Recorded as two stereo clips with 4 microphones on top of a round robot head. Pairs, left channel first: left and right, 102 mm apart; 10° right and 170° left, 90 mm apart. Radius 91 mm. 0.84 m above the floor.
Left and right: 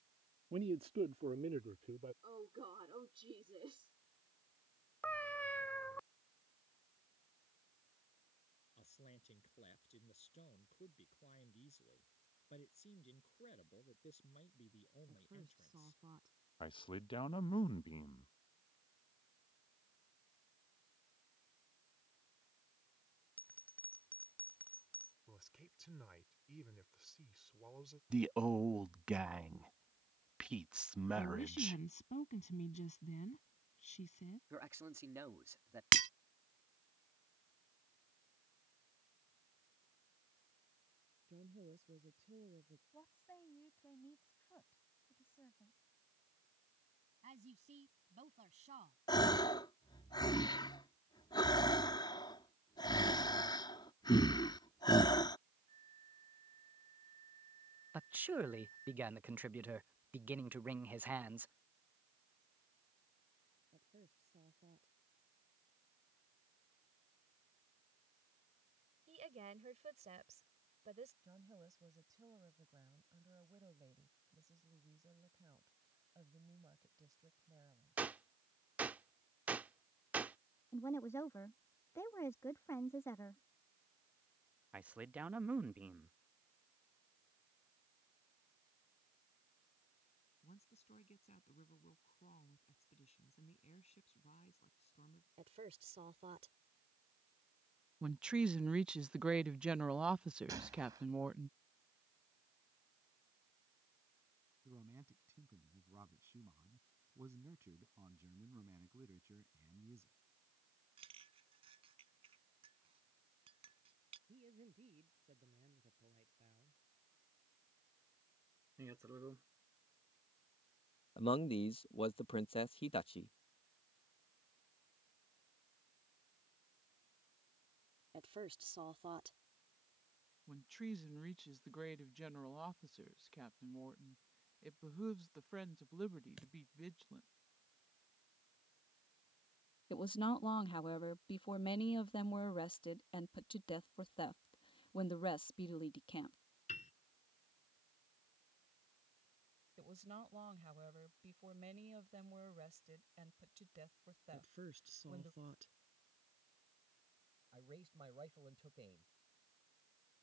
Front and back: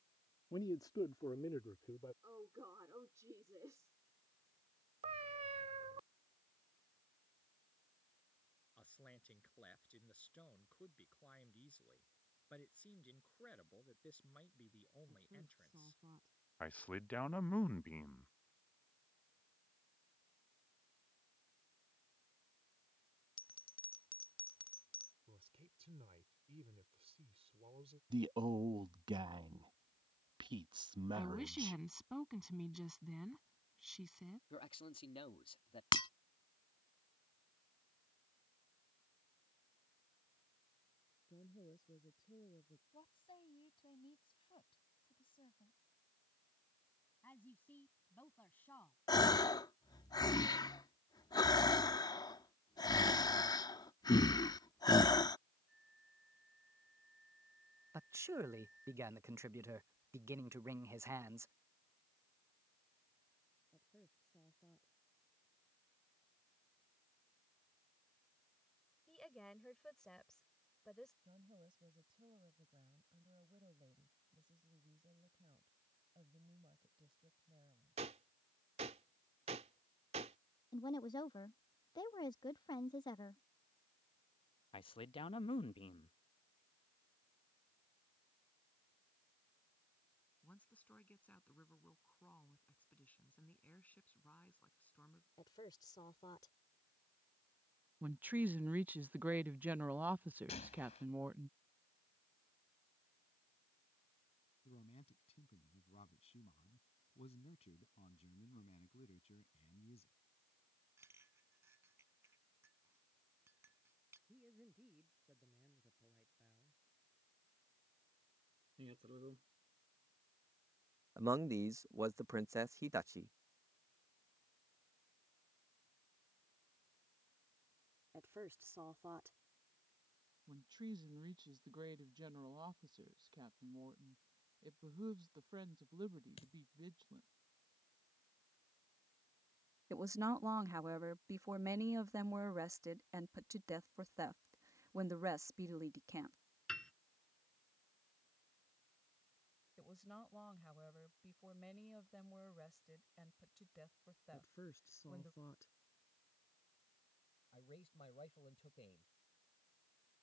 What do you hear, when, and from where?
0.5 s a man speaking: 60° right; by 2.1 s 75° right
2.2 s a woman speaking: 125° right
5.0 s a cat meowing: 165° left
8.8 s a man speaking: 65° left
15.1 s a woman speaking: 135° right
16.6 s a man speaking: 65° left
23.4 s a bell: 10° left
25.3 s a man speaking: 175° right
28.1 s a man speaking: 170° right
31.1 s a woman speaking: 85° left
34.5 s a man speaking: 25° right
35.9 s breaking glass: 65° right
41.3 s a woman speaking: 65° right
42.9 s a woman speaking: 15° left
47.2 s a woman speaking: 85° right
49.1 s a gasp: 35° left
55.7 s a flute: 105° right
57.9 s a man speaking: 155° right
63.7 s a woman speaking: 95° right
69.1 s a woman speaking: 95° right
71.2 s a woman speaking: 145° right
78.0 s a gunshot: 165° right
80.7 s a woman speaking: 25° left
84.7 s a man speaking: 15° right
90.4 s a woman speaking: 65° left
95.4 s a woman speaking: 60° right
98.0 s a woman speaking: 155° right
100.5 s a gunshot: 25° right
104.7 s a man speaking: 20° right
111.0 s a clink: 120° right
114.3 s a man speaking: 105° right
118.8 s a man speaking: 155° right
121.2 s a man speaking: 115° left
128.1 s a woman speaking: 120° right
130.5 s a woman speaking: straight behind
136.4 s a dropped coin: 5° right
139.9 s a woman speaking: 120° left
146.7 s a piano: 70° left
149.8 s a woman speaking: 100° right
154.3 s a woman speaking: 75° right
157.5 s a man speaking: 40° right